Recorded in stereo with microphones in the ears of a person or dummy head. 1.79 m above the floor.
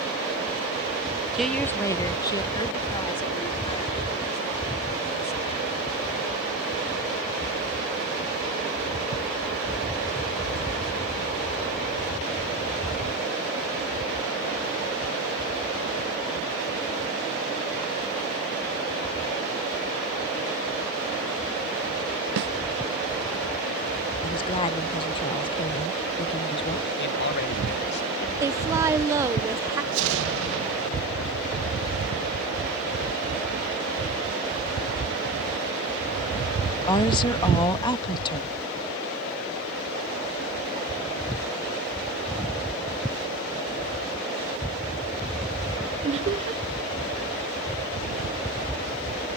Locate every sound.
1.3 s a woman speaking: centre (ahead or behind); by 5.7 s 30° left (ahead or behind)
22.4 s a snare drum: 60° right (ahead or behind)
24.2 s a woman speaking: 30° left (ahead or behind)
27.0 s a man speaking: 60° left (ahead or behind)
28.4 s a woman speaking: 15° right (ahead or behind)
29.9 s an explosion: 70° right (ahead or behind)
36.8 s a woman speaking: 25° left (ahead or behind)
46.0 s laughter: 35° right (ahead or behind)